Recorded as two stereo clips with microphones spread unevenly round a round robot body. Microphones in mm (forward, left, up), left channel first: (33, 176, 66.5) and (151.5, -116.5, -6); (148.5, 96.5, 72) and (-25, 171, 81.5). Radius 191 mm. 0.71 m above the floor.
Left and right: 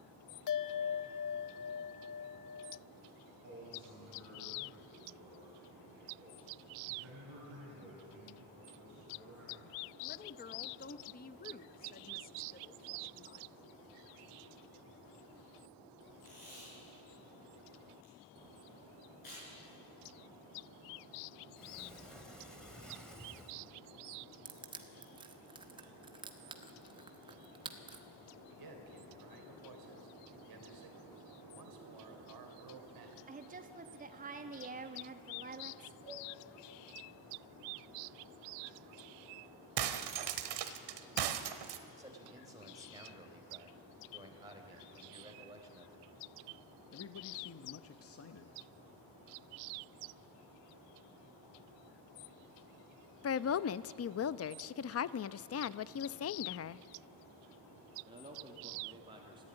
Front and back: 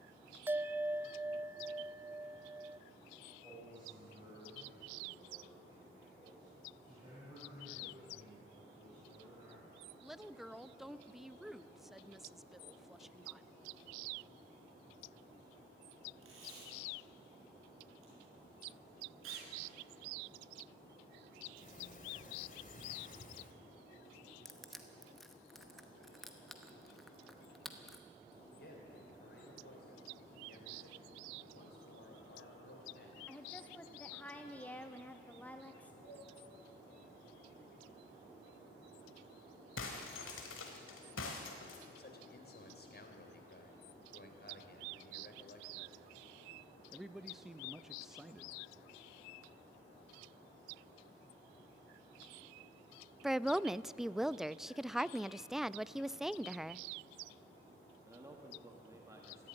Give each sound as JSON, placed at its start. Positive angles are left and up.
{"t": 0.5, "sound": "a bell", "azimuth_deg": 75, "distance_m": 0.6}
{"t": 3.4, "sound": "a man speaking", "azimuth_deg": -125, "distance_m": 4.5}
{"t": 10.0, "sound": "a woman speaking", "azimuth_deg": 65, "distance_m": 0.7}
{"t": 16.2, "sound": "tape being pulled", "azimuth_deg": 180, "distance_m": 6.5}
{"t": 21.6, "sound": "a sliding door", "azimuth_deg": 25, "distance_m": 2.0}
{"t": 24.4, "sound": "crushing", "azimuth_deg": -110, "distance_m": 0.8}
{"t": 28.5, "sound": "a man speaking", "azimuth_deg": -70, "distance_m": 3.0}
{"t": 33.3, "sound": "a woman speaking", "azimuth_deg": -100, "distance_m": 0.8}
{"t": 36.0, "sound": "dishes clattering", "azimuth_deg": -165, "distance_m": 7.5}
{"t": 39.8, "sound": "breaking glass", "azimuth_deg": -70, "distance_m": 1.1}
{"t": 42.0, "sound": "a man speaking", "azimuth_deg": 10, "distance_m": 3.5}
{"t": 46.9, "sound": "a man speaking", "azimuth_deg": 65, "distance_m": 0.8}
{"t": 53.2, "sound": "a woman speaking", "azimuth_deg": 65, "distance_m": 0.6}
{"t": 58.1, "sound": "a man speaking", "azimuth_deg": -130, "distance_m": 1.4}